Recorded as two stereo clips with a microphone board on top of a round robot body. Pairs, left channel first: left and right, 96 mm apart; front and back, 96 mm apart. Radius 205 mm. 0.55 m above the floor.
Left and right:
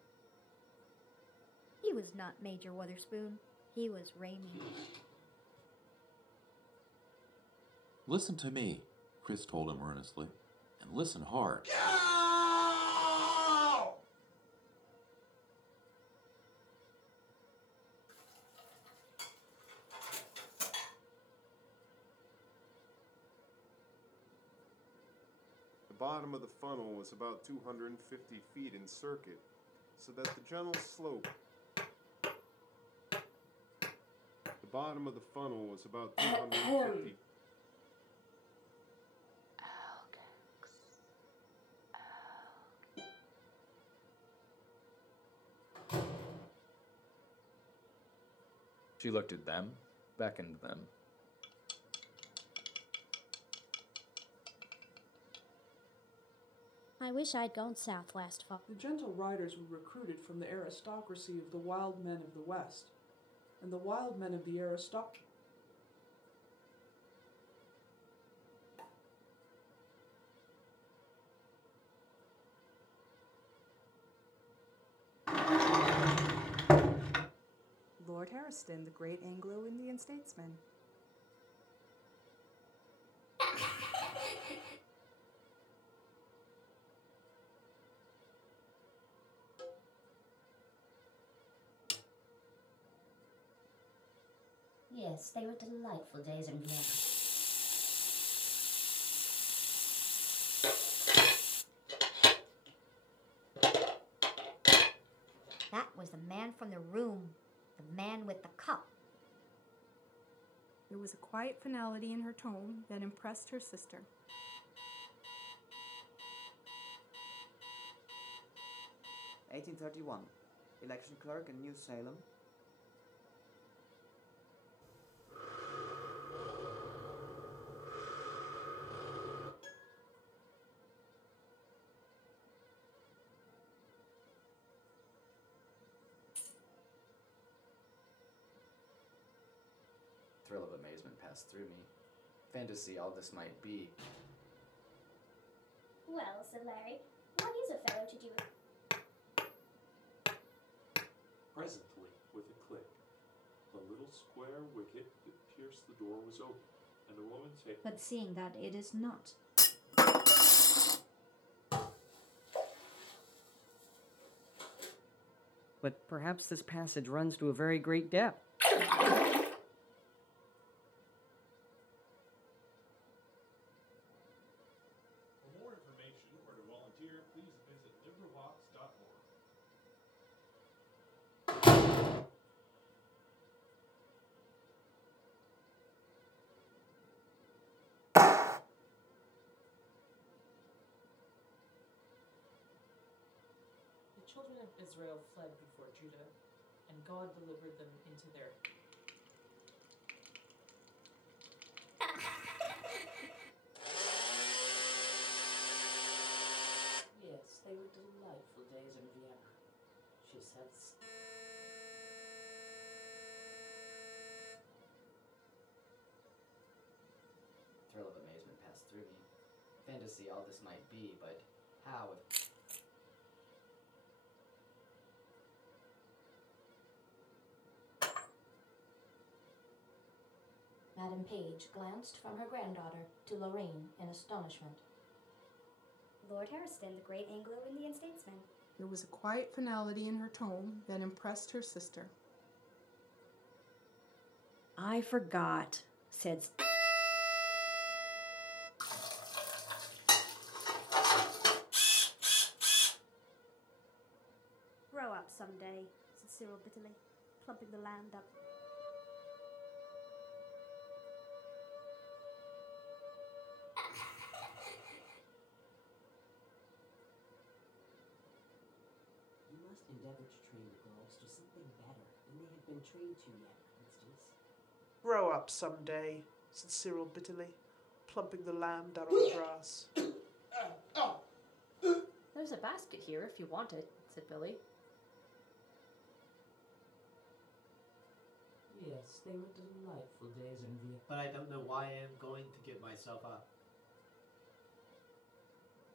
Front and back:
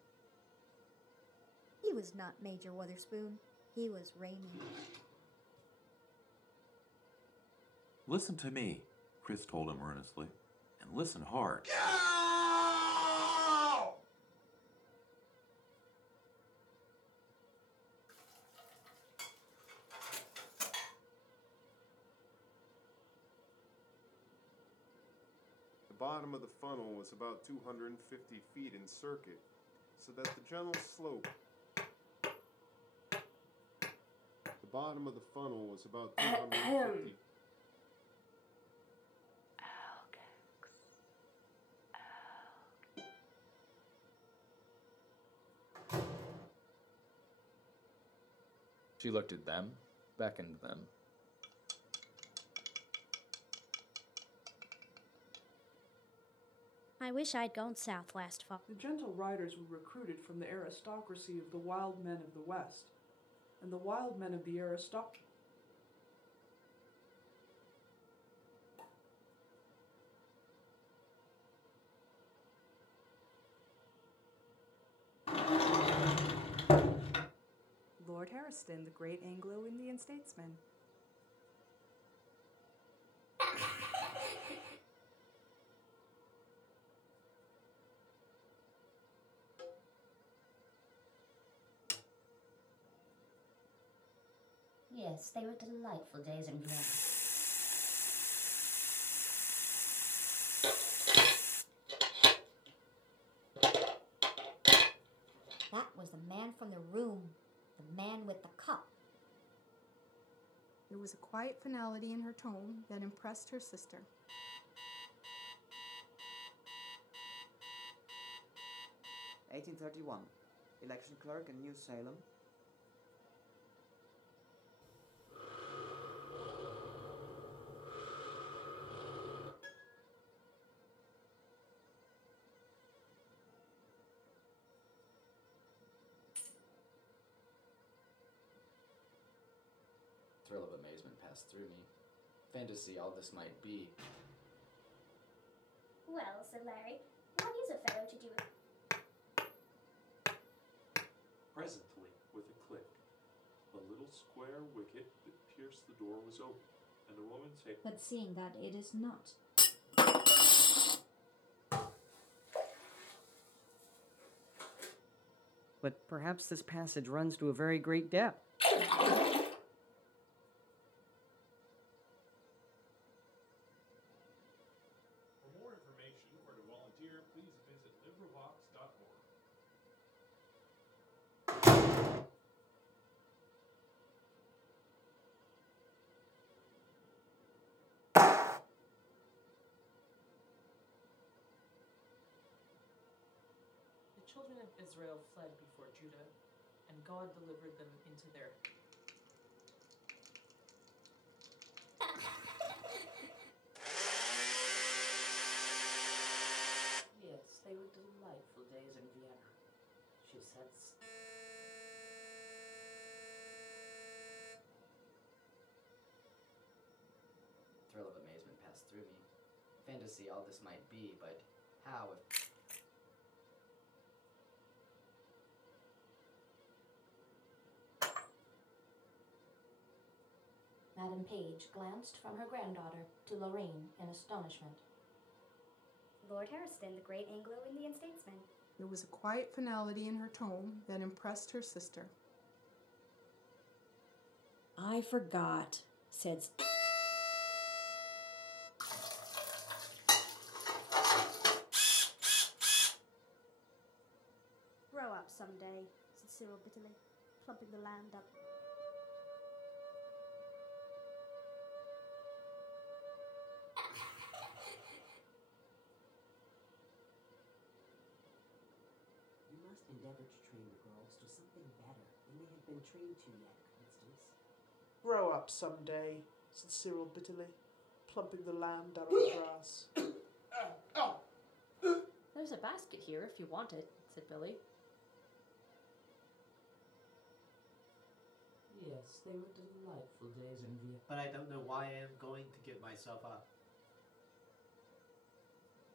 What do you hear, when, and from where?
1.8 s a woman speaking: 150° left, 0.9 m
4.4 s a drawer: 130° left, 4 m
8.1 s a man speaking: 65° right, 1.0 m
11.6 s a scream: 95° left, 5.5 m
18.1 s dishes clattering: 90° left, 3 m
20.0 s tape being pulled: 85° left, 5.5 m
25.9 s a man speaking: 45° right, 1.3 m
30.2 s hammering: 60° left, 3 m
34.6 s a man speaking: 165° right, 0.9 m
36.2 s throat clearing: 70° left, 1.8 m
39.6 s whispering: 60° right, 0.9 m
43.0 s a guitar: 85° left, 5.5 m
45.8 s a door slam: 120° left, 3.5 m
49.0 s a man speaking: 140° left, 0.8 m
51.4 s cutlery clinking: 125° left, 0.8 m
57.0 s a woman speaking: 85° left, 0.7 m
58.7 s a woman speaking: 70° left, 2.5 m
65.1 s a finger snap: 95° left, 4.5 m
68.8 s a pop: 15° left, 3.5 m
75.3 s a sliding door: 10° left, 1.6 m
78.0 s a woman speaking: 125° right, 1.1 m
83.4 s laughter: 115° left, 1.8 m
89.6 s a cowbell: 70° left, 2.5 m
91.9 s a snare drum: 70° left, 0.6 m
94.9 s a woman speaking: 100° left, 5 m
96.6 s a running tap: 65° left, 0.6 m
100.6 s a dropped coin: 140° left, 2.5 m
105.7 s a woman speaking: 170° right, 1.1 m
110.9 s a woman speaking: 35° left, 1.1 m
114.3 s an alarm clock: 95° left, 4.5 m
119.5 s a man speaking: 140° left, 1.2 m
124.8 s breathing: 30° left, 3.5 m
129.6 s a piano: 70° left, 4 m
136.3 s keys jangling: 80° left, 2 m
140.4 s a man speaking: 35° left, 2.5 m
144.0 s an explosion: 100° left, 4.5 m
146.1 s a woman speaking: 75° left, 4.5 m
147.4 s hammering: 60° left, 1.0 m
151.5 s a man speaking: 90° left, 5.5 m
157.8 s a woman speaking: 5° left, 1.4 m
159.6 s a clunk: 40° left, 0.6 m
161.7 s dishes clattering: 70° left, 2.5 m
165.8 s a man speaking: 140° left, 0.6 m
168.6 s a splash: 15° left, 2 m
175.4 s a man speaking: 70° left, 4 m
181.5 s a door slam: 120° left, 1.9 m
188.2 s a clap: 135° right, 1.0 m
194.2 s a woman speaking: 85° left, 4.5 m
198.6 s frying: 155° right, 1.5 m
202.0 s laughter: straight behind, 0.9 m
203.8 s a blender: 85° left, 1.3 m
207.1 s a woman speaking: 105° left, 5 m
211.0 s a buzzer: 80° left, 5 m
217.9 s a man speaking: 95° left, 4 m
222.3 s keys jangling: 80° right, 1.1 m
228.0 s a camera shutter: 125° left, 2.5 m
230.9 s a woman speaking: 110° left, 5 m
236.2 s a woman speaking: 75° left, 2.5 m
238.8 s a woman speaking: 50° left, 1.5 m
244.8 s a woman speaking: 15° left, 1.3 m
246.6 s a violin: 10° right, 0.7 m
248.8 s dishes clattering: 50° left, 1.4 m
251.7 s a drill: 95° left, 5 m
254.9 s a woman speaking: 30° left, 1.4 m
258.3 s a flute: 115° left, 3 m
263.8 s laughter: 140° left, 2.5 m
269.5 s a woman speaking: 105° left, 2.5 m
275.0 s a woman speaking: straight ahead, 1.7 m
279.1 s a shout: 70° left, 4.5 m
282.4 s a woman speaking: 45° left, 2 m
288.7 s a woman speaking: 140° left, 2.5 m
291.1 s a man speaking: 80° left, 5.5 m